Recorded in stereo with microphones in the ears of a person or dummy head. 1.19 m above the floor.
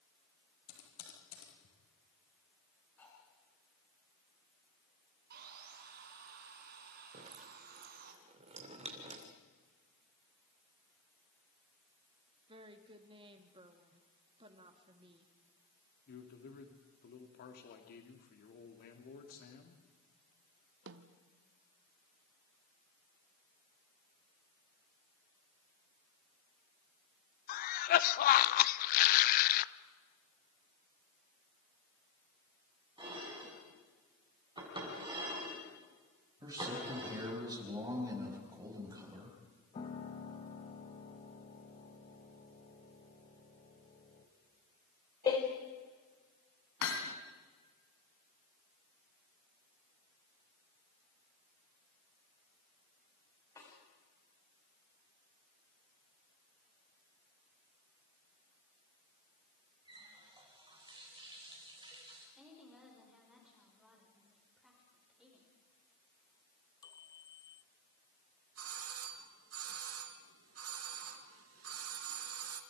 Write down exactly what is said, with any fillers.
Very good name, Berwin, but not for me. You have delivered the little parcel I gave you for your old landlord, Sam? Her silken hair is long and of a golden color. Anything other than have that child rotting is practical paving.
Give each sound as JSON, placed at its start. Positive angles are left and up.
{"t": 0.7, "sound": "typing on a keyboard", "side_deg": 65, "distance_m": 8.0}
{"t": 3.0, "sound": "cutlery clinking", "side_deg": 5, "distance_m": 9.0}
{"t": 5.3, "sound": "sawing", "side_deg": -45, "distance_m": 2.5}
{"t": 7.1, "sound": "dripping", "side_deg": -45, "distance_m": 2.5}
{"t": 12.5, "sound": "a woman speaking", "side_deg": -20, "distance_m": 2.0}
{"t": 16.1, "sound": "a man speaking", "side_deg": 45, "distance_m": 2.5}
{"t": 20.9, "sound": "a snare drum", "side_deg": -60, "distance_m": 1.3}
{"t": 27.5, "sound": "a cough", "side_deg": 50, "distance_m": 0.7}
{"t": 33.0, "sound": "dishes clattering", "side_deg": -35, "distance_m": 6.0}
{"t": 36.4, "sound": "a man speaking", "side_deg": -10, "distance_m": 6.0}
{"t": 39.8, "sound": "a piano", "side_deg": 40, "distance_m": 2.5}
{"t": 45.3, "sound": "a door slam", "side_deg": 15, "distance_m": 3.5}
{"t": 46.8, "sound": "hammering", "side_deg": 65, "distance_m": 3.0}
{"t": 53.6, "sound": "a snare drum", "side_deg": 10, "distance_m": 9.0}
{"t": 59.9, "sound": "a running tap", "side_deg": -35, "distance_m": 3.5}
{"t": 62.4, "sound": "a woman speaking", "side_deg": -10, "distance_m": 5.0}
{"t": 66.8, "sound": "a chime", "side_deg": 15, "distance_m": 0.9}
{"t": 68.6, "sound": "a doorbell", "side_deg": -70, "distance_m": 1.9}